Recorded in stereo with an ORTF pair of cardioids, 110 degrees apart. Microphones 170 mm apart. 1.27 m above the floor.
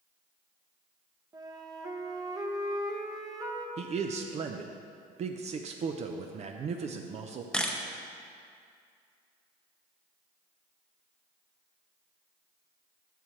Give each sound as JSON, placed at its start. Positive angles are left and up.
{"t": 1.3, "sound": "a flute", "azimuth_deg": -20, "distance_m": 0.9}
{"t": 3.8, "sound": "a man speaking", "azimuth_deg": -40, "distance_m": 0.6}
{"t": 7.5, "sound": "a camera shutter", "azimuth_deg": 5, "distance_m": 0.9}